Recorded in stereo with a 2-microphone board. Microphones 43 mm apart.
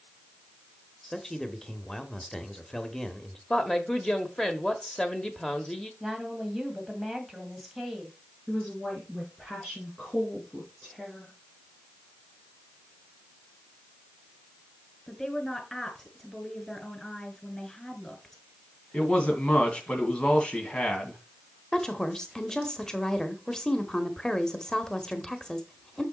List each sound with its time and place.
1.0 s a man speaking: 10° left (ahead or behind), 1.1 m
3.5 s a woman speaking: 15° left (ahead or behind), 1.1 m
6.0 s a woman speaking: centre (ahead or behind), 1.9 m
8.5 s a woman speaking: 15° left (ahead or behind), 3.5 m
15.1 s a woman speaking: 15° left (ahead or behind), 1.8 m
18.9 s a man speaking: 25° left (ahead or behind), 2 m
21.7 s a woman speaking: 15° left (ahead or behind), 1.1 m